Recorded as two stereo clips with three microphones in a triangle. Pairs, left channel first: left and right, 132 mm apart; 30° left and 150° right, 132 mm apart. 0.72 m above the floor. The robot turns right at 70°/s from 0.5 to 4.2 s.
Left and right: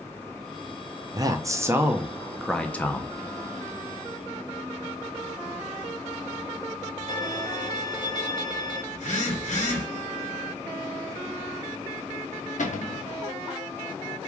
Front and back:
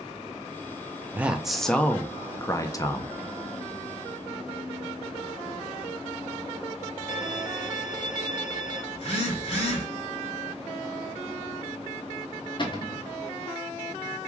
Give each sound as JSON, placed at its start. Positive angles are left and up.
{"t": 1.1, "sound": "a man speaking", "azimuth_deg": -85, "distance_m": 0.5}
{"t": 7.1, "sound": "a violin", "azimuth_deg": 40, "distance_m": 2.0}
{"t": 8.9, "sound": "a phone buzzing", "azimuth_deg": 70, "distance_m": 1.6}
{"t": 12.6, "sound": "a cupboard door", "azimuth_deg": 80, "distance_m": 0.9}